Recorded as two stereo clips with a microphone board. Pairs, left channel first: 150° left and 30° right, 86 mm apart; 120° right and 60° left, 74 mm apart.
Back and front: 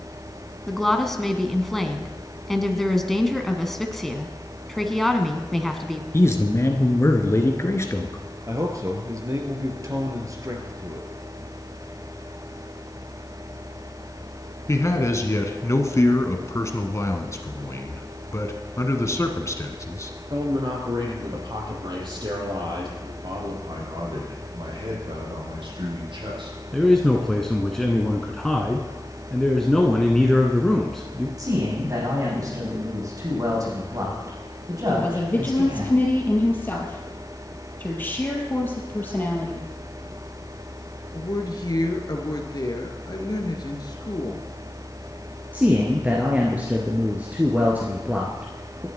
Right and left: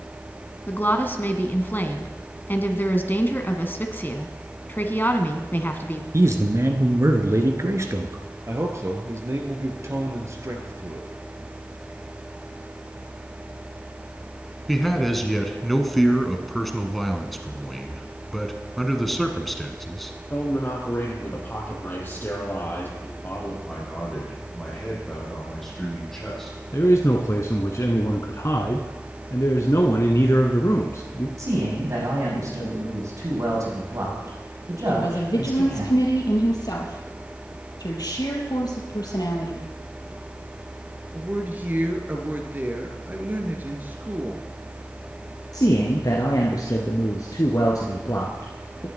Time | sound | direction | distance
0.7 | a woman speaking | 125° right | 1.5 m
6.1 | a man speaking | 100° left | 2 m
8.5 | a man speaking | 15° left | 2.5 m
14.7 | a man speaking | 155° left | 1.7 m
20.3 | a man speaking | 60° right | 5 m
23.7 | a man speaking | 35° right | 6.5 m
26.7 | a man speaking | 125° right | 1.3 m
31.4 | a man speaking | 15° left | 7.5 m
34.9 | a woman speaking | 145° right | 3.5 m
41.1 | a woman speaking | 120° left | 2.5 m
45.5 | a man speaking | 100° right | 2 m